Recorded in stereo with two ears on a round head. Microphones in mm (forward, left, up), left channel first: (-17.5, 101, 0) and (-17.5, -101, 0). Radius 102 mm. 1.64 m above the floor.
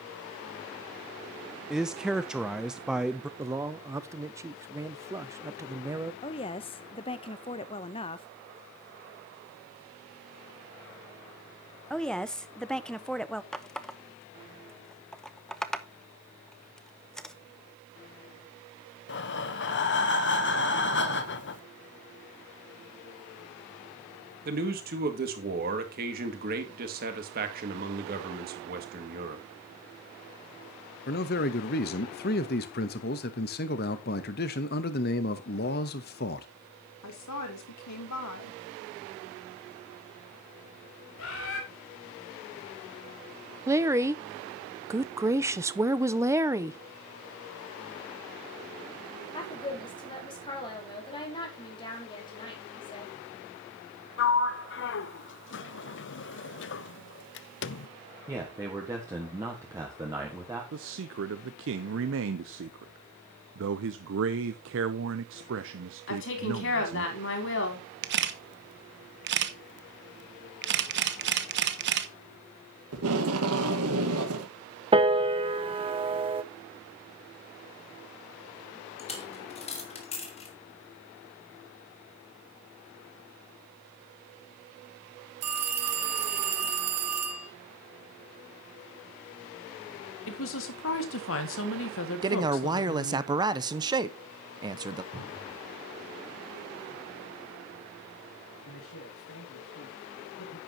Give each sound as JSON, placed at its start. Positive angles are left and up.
{"t": 1.7, "sound": "a man speaking", "side_deg": -5, "distance_m": 0.5}
{"t": 3.4, "sound": "a man speaking", "side_deg": -15, "distance_m": 0.6}
{"t": 6.2, "sound": "a woman speaking", "side_deg": 25, "distance_m": 0.7}
{"t": 11.9, "sound": "a woman speaking", "side_deg": 5, "distance_m": 0.8}
{"t": 13.5, "sound": "a running tap", "side_deg": 5, "distance_m": 0.8}
{"t": 19.1, "sound": "breathing", "side_deg": 55, "distance_m": 1.0}
{"t": 24.4, "sound": "a man speaking", "side_deg": -40, "distance_m": 1.9}
{"t": 31.1, "sound": "a man speaking", "side_deg": 45, "distance_m": 0.8}
{"t": 37.0, "sound": "a woman speaking", "side_deg": 80, "distance_m": 3.0}
{"t": 41.2, "sound": "a bird", "side_deg": 60, "distance_m": 3.5}
{"t": 43.7, "sound": "a woman speaking", "side_deg": -15, "distance_m": 0.6}
{"t": 49.3, "sound": "a woman speaking", "side_deg": 20, "distance_m": 4.5}
{"t": 54.2, "sound": "a sliding door", "side_deg": 55, "distance_m": 0.6}
{"t": 58.3, "sound": "a man speaking", "side_deg": -15, "distance_m": 1.5}
{"t": 60.7, "sound": "a man speaking", "side_deg": -60, "distance_m": 0.6}
{"t": 66.1, "sound": "a woman speaking", "side_deg": 55, "distance_m": 4.0}
{"t": 68.0, "sound": "a camera shutter", "side_deg": -50, "distance_m": 1.0}
{"t": 72.9, "sound": "tape being pulled", "side_deg": -75, "distance_m": 1.6}
{"t": 74.9, "sound": "a piano", "side_deg": -25, "distance_m": 0.7}
{"t": 79.0, "sound": "a dropped coin", "side_deg": 30, "distance_m": 2.5}
{"t": 85.4, "sound": "a phone ringing", "side_deg": -75, "distance_m": 2.5}
{"t": 90.3, "sound": "a woman speaking", "side_deg": 65, "distance_m": 2.0}
{"t": 92.2, "sound": "a man speaking", "side_deg": -20, "distance_m": 0.6}
{"t": 95.1, "sound": "a cupboard door", "side_deg": -30, "distance_m": 6.0}
{"t": 98.7, "sound": "a man speaking", "side_deg": 70, "distance_m": 2.5}